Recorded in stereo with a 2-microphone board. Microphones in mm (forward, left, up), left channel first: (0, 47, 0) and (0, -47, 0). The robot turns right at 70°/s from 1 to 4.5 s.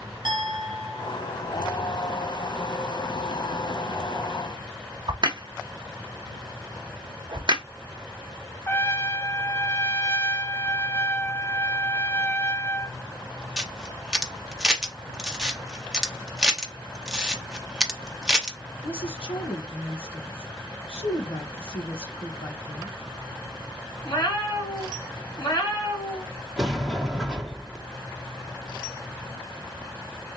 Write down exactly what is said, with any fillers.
Missus Charlie, for instance, she would like to see this creep like this. Meow! Meow!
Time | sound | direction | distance
0.2 | a clink | 50° right (ahead or behind) | 1.4 m
5.1 | a crack | 55° right (ahead or behind) | 1.0 m
8.7 | a trumpet | 30° left (ahead or behind) | 0.6 m
13.6 | a camera shutter | 5° right (ahead or behind) | 0.9 m
18.8 | a woman speaking | 75° left (ahead or behind) | 1.4 m
24.0 | a cat meowing | 50° left (ahead or behind) | 2 m
26.6 | a sliding door | centre (ahead or behind) | 1.1 m